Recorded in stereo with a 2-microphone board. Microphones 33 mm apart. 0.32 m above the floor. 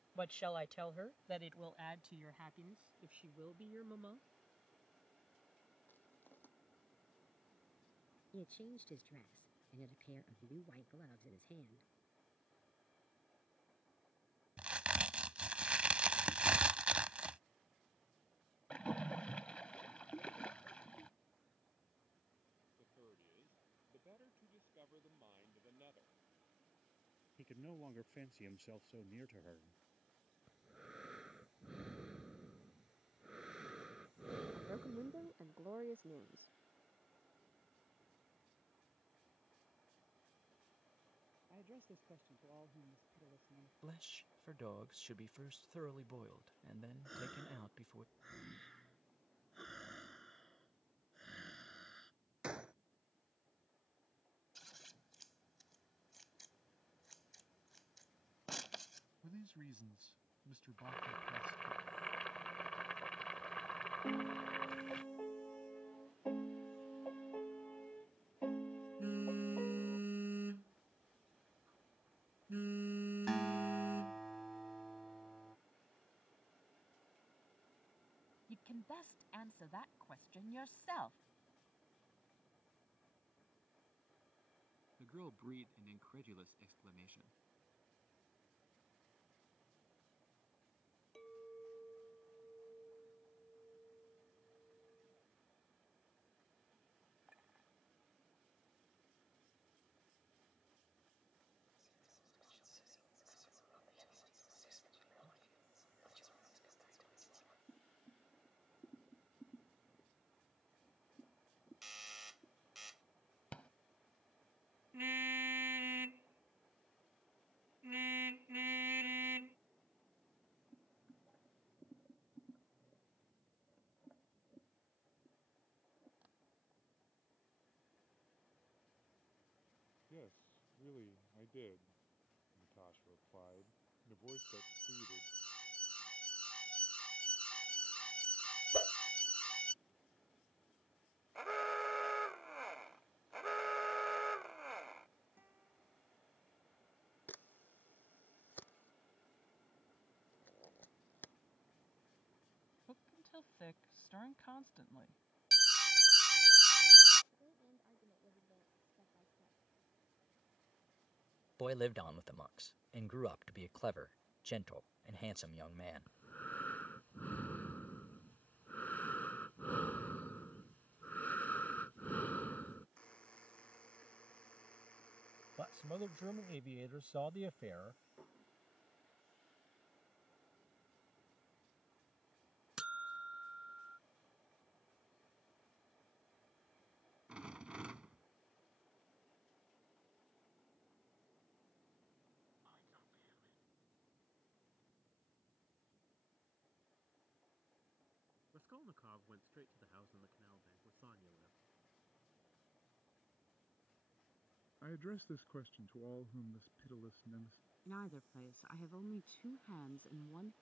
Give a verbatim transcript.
But shall I tell her that it will add to your happiness if she will be your mama? He had changed his dress and had a pair of new white gloves in his hand. The third is, the better to discover the mind of another. He could no longer fancy himself so near to her. A broken window and glorious news. I address this question to all whom this pitiless month... Flesh for dogs should be first thoroughly boiled, and then taken out before... For these reasons, Mister Barker pressed... You can best answer that question yourself. The girl breathed an incredulous exclamation. Yes, really, I did, Natasha replied, in a voice that pleaded. Cook until thick, stirring constantly. The great end argument was advanced step by step. The boy lived on with the monks, and grew up to be a clever, gentle, and handsome young man. But some other German aviators saw the affair Raskolnikov went straight to the house on the canal bank where Sonia lived. I address this question to all whom this pitiless nemesis... In either place, I have only two hands and one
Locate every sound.
0.1 s a woman speaking: 45° left (ahead or behind); by 4.3 s 45° right (ahead or behind)
5.9 s crushing: 70° left (ahead or behind)
8.3 s a woman speaking: 45° left (ahead or behind)
14.6 s a crack: 35° right (ahead or behind)
18.7 s a splash: 35° left (ahead or behind)
22.8 s a man speaking: 80° right
27.4 s a man speaking: 5° right (ahead or behind)
30.5 s breathing: 20° right (ahead or behind)
34.5 s a woman speaking: 75° right (ahead or behind)
41.5 s a man speaking: 75° right (ahead or behind)
43.8 s a man speaking: 15° right (ahead or behind)
47.0 s a gasp: 10° left (ahead or behind)
52.4 s a gunshot: 30° right (ahead or behind)
54.5 s scissors: 5° left (ahead or behind)
59.2 s a man speaking: 35° right (ahead or behind)
60.8 s boiling: 20° left (ahead or behind)
64.0 s a piano: 35° left (ahead or behind)
69.0 s a phone buzzing: 75° right (ahead or behind)
73.3 s a guitar: 5° left (ahead or behind)
78.5 s a woman speaking: 50° left (ahead or behind)
85.0 s a man speaking: 50° right (ahead or behind)
91.2 s a clink: 15° left (ahead or behind)
97.3 s a clink: 25° right (ahead or behind)
101.8 s whispering: 10° right (ahead or behind)
107.7 s boiling: 20° left (ahead or behind)
111.8 s a doorbell: 5° right (ahead or behind)
113.5 s a rattle: 40° left (ahead or behind)
114.9 s a car horn: 85° right
120.7 s boiling: 5° left (ahead or behind)
126.2 s tapping: 45° right (ahead or behind)
130.1 s a man speaking: 55° left (ahead or behind)
134.3 s an alarm: 35° left (ahead or behind)
138.7 s a whoosh: 30° left (ahead or behind)
141.3 s an alarm: centre (ahead or behind)
145.4 s a guitar: 65° right (ahead or behind)
147.3 s a camera shutter: 65° left (ahead or behind)
152.9 s a woman speaking: 45° left (ahead or behind)
155.5 s an alarm: 5° right (ahead or behind)
157.3 s a woman speaking: 50° right (ahead or behind)
161.6 s a man speaking: 10° left (ahead or behind)
166.1 s breathing: 55° left (ahead or behind)
173.0 s a buzzer: 35° left (ahead or behind)
175.6 s a man speaking: 40° right (ahead or behind)
178.2 s dishes clattering: 15° right (ahead or behind)
182.8 s a buzzer: 20° right (ahead or behind)
187.3 s a rattle: 30° right (ahead or behind)
192.7 s whispering: 65° right (ahead or behind)
198.5 s a man speaking: 65° right (ahead or behind)
204.8 s a man speaking: 75° left (ahead or behind)
207.8 s a woman speaking: 50° left (ahead or behind)